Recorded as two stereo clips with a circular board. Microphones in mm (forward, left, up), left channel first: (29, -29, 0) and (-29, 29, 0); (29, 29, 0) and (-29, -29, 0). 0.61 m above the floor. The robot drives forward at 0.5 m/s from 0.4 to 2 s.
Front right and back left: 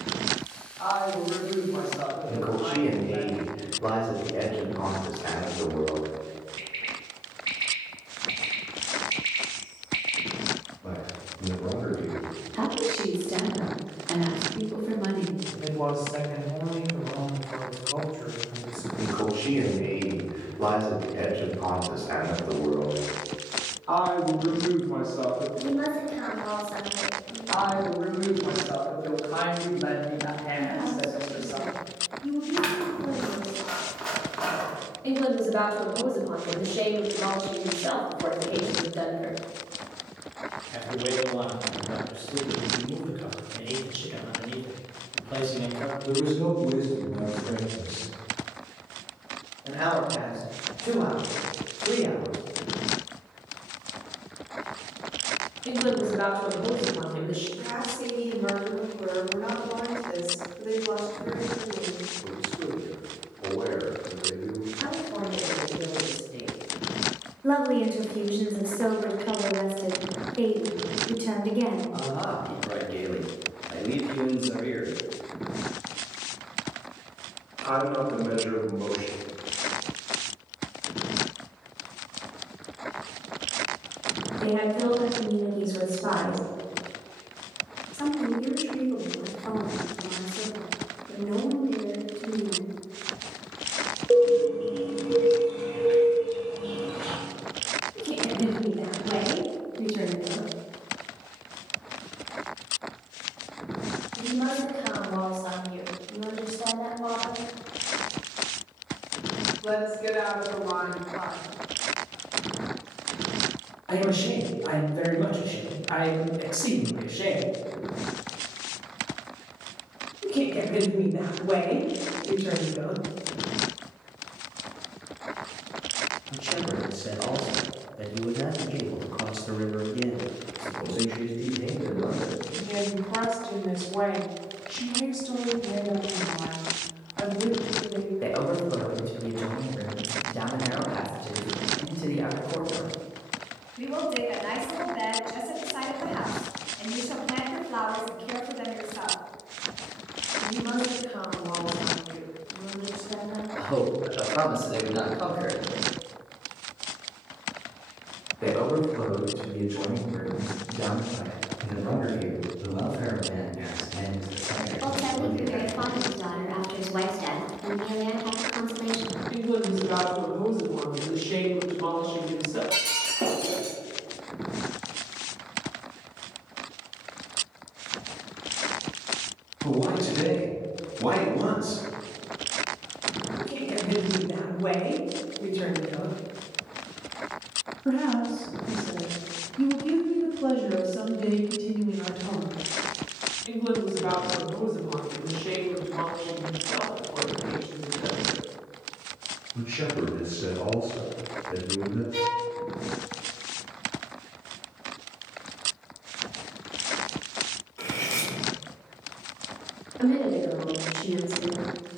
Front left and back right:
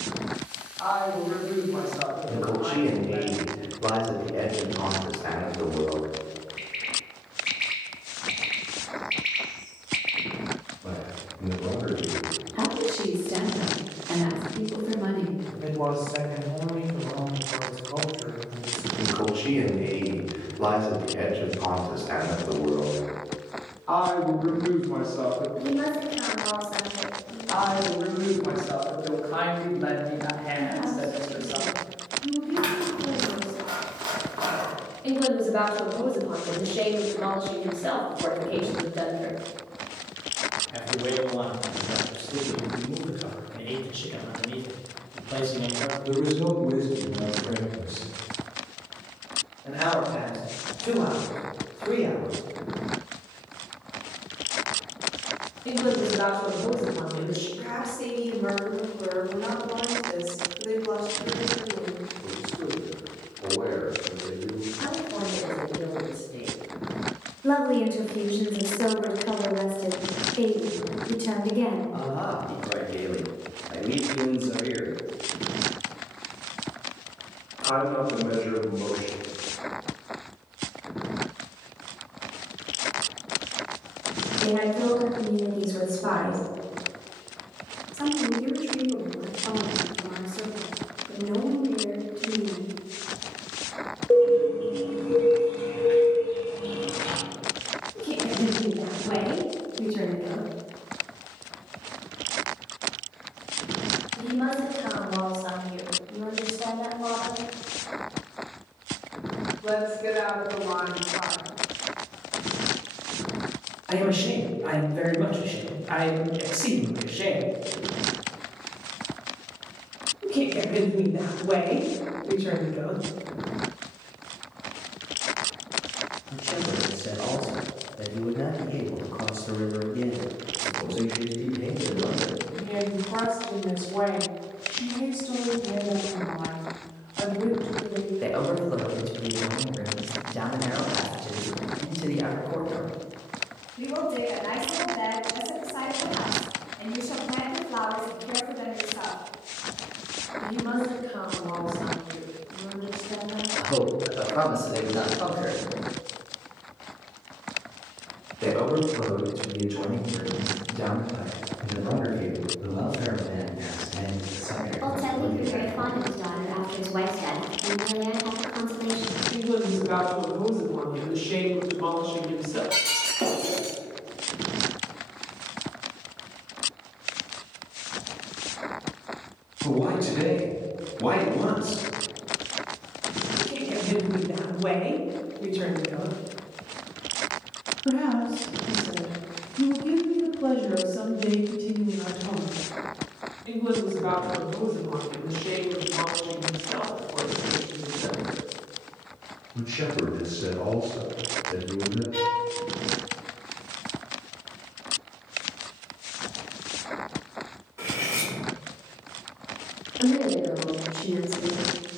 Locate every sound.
0.8 s a woman speaking: 30° right, 1.4 m; by 3.3 s 50° right, 1.0 m
2.3 s a man speaking: 130° right, 1.6 m
6.6 s a bird: 145° left, 0.6 m
10.8 s a man speaking: 80° right, 1.1 m
12.6 s a woman speaking: 170° right, 0.6 m
15.5 s a man speaking: 135° right, 0.8 m
19.0 s a man speaking: 140° left, 1.3 m
23.9 s a woman speaking: 135° left, 1.9 m
25.6 s a woman speaking: 10° right, 1.2 m
27.5 s a woman speaking: 40° right, 0.8 m
30.6 s a woman speaking: 160° left, 1.3 m
32.6 s scissors: 125° right, 0.6 m
35.0 s a woman speaking: 165° left, 1.0 m
40.7 s a man speaking: 90° left, 0.9 m
46.0 s a man speaking: 95° right, 1.1 m
49.6 s a man speaking: 130° left, 1.6 m
55.6 s a woman speaking: 75° left, 1.1 m
57.6 s a woman speaking: 130° left, 1.2 m
62.2 s a man speaking: 125° right, 1.4 m
64.8 s a woman speaking: 95° left, 1.7 m
67.4 s a woman speaking: 90° left, 0.6 m
71.9 s a man speaking: 10° left, 0.6 m
77.6 s a man speaking: 80° left, 1.1 m
84.4 s a woman speaking: 160° left, 1.8 m
87.9 s a woman speaking: 80° right, 0.6 m
94.1 s a bird: 65° left, 0.7 m
97.9 s a woman speaking: 110° left, 1.8 m
104.2 s a woman speaking: 155° left, 1.6 m
109.6 s a woman speaking: 125° right, 0.9 m
113.9 s a man speaking: 60° right, 1.0 m
120.2 s a woman speaking: 100° left, 0.9 m
126.3 s a man speaking: 55° left, 0.6 m
130.6 s a man speaking: 150° left, 1.9 m
132.5 s a woman speaking: 65° left, 0.9 m
138.2 s a man speaking: 30° right, 0.6 m
143.8 s a woman speaking: 65° left, 0.7 m
150.4 s a woman speaking: 170° right, 1.6 m
153.6 s a man speaking: 75° left, 1.1 m
158.4 s a man speaking: 135° left, 0.8 m
161.1 s a man speaking: 130° right, 1.8 m
164.8 s a woman speaking: 120° right, 0.7 m
169.3 s a woman speaking: 135° left, 1.8 m
172.7 s breaking glass: 145° left, 1.4 m
179.6 s a man speaking: 115° left, 1.7 m
183.4 s a woman speaking: 60° right, 0.7 m
187.8 s a woman speaking: 20° left, 1.0 m
193.4 s a woman speaking: 115° right, 1.8 m
199.5 s a man speaking: 170° right, 1.3 m
202.1 s a violin: 90° right, 1.6 m
207.8 s cutlery clinking: 85° right, 0.6 m
210.0 s a woman speaking: 90° left, 1.7 m